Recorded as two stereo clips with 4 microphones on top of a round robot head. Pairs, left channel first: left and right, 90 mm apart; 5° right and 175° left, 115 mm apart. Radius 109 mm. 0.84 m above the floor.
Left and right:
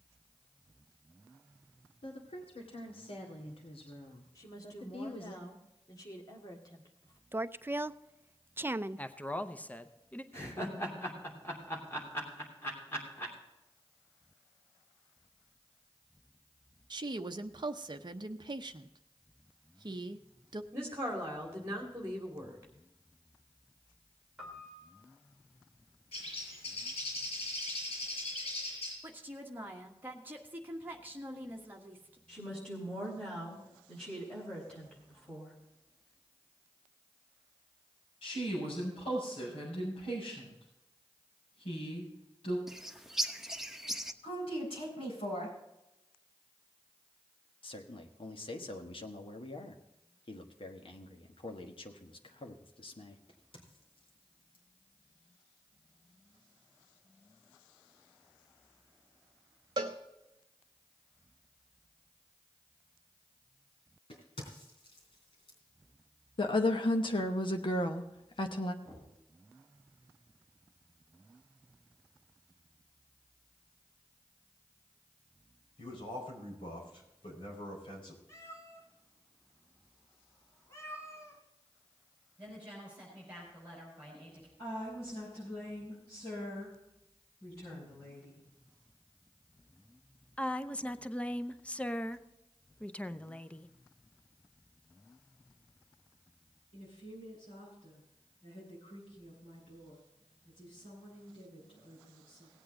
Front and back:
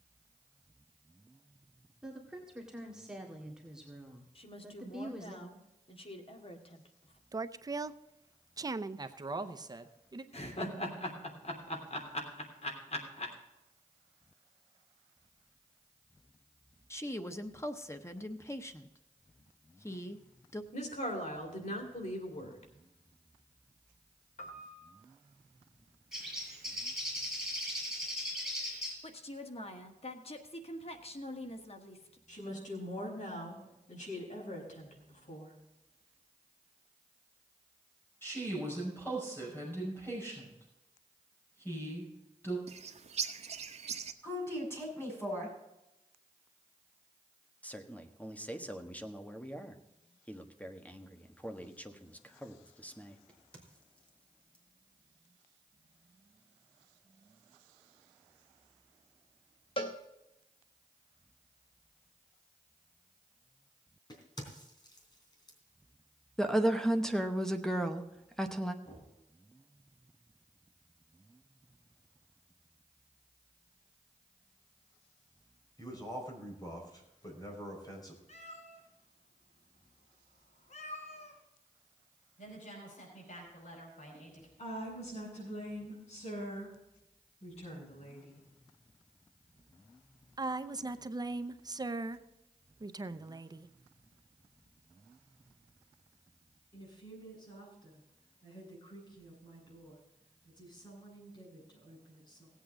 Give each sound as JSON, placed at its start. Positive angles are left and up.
{"t": 2.0, "sound": "a woman speaking", "azimuth_deg": 95, "distance_m": 2.0}
{"t": 4.3, "sound": "a woman speaking", "azimuth_deg": 35, "distance_m": 1.9}
{"t": 7.3, "sound": "a woman speaking", "azimuth_deg": -145, "distance_m": 0.5}
{"t": 9.0, "sound": "a man speaking", "azimuth_deg": 155, "distance_m": 0.8}
{"t": 10.3, "sound": "laughter", "azimuth_deg": 25, "distance_m": 3.5}
{"t": 16.9, "sound": "a woman speaking", "azimuth_deg": -65, "distance_m": 0.7}
{"t": 20.7, "sound": "a woman speaking", "azimuth_deg": -25, "distance_m": 2.5}
{"t": 24.4, "sound": "a piano", "azimuth_deg": -5, "distance_m": 1.8}
{"t": 26.1, "sound": "a bird", "azimuth_deg": 90, "distance_m": 6.5}
{"t": 29.0, "sound": "a woman speaking", "azimuth_deg": -20, "distance_m": 1.6}
{"t": 32.3, "sound": "a woman speaking", "azimuth_deg": 5, "distance_m": 5.0}
{"t": 38.2, "sound": "a woman speaking", "azimuth_deg": 70, "distance_m": 5.5}
{"t": 42.7, "sound": "a bird", "azimuth_deg": -175, "distance_m": 1.0}
{"t": 44.2, "sound": "a woman speaking", "azimuth_deg": 65, "distance_m": 6.5}
{"t": 47.6, "sound": "a man speaking", "azimuth_deg": 75, "distance_m": 1.5}
{"t": 53.3, "sound": "a crack", "azimuth_deg": 75, "distance_m": 3.0}
{"t": 59.8, "sound": "a cowbell", "azimuth_deg": -45, "distance_m": 1.2}
{"t": 64.1, "sound": "a crack", "azimuth_deg": 50, "distance_m": 3.5}
{"t": 66.4, "sound": "a woman speaking", "azimuth_deg": 85, "distance_m": 1.0}
{"t": 68.8, "sound": "knocking", "azimuth_deg": 35, "distance_m": 6.5}
{"t": 75.8, "sound": "a man speaking", "azimuth_deg": 55, "distance_m": 5.0}
{"t": 78.3, "sound": "a cat meowing", "azimuth_deg": 25, "distance_m": 2.5}
{"t": 82.4, "sound": "a woman speaking", "azimuth_deg": -10, "distance_m": 5.0}
{"t": 84.6, "sound": "a woman speaking", "azimuth_deg": 25, "distance_m": 6.0}
{"t": 90.4, "sound": "a woman speaking", "azimuth_deg": 160, "distance_m": 0.8}
{"t": 96.7, "sound": "a woman speaking", "azimuth_deg": 50, "distance_m": 8.0}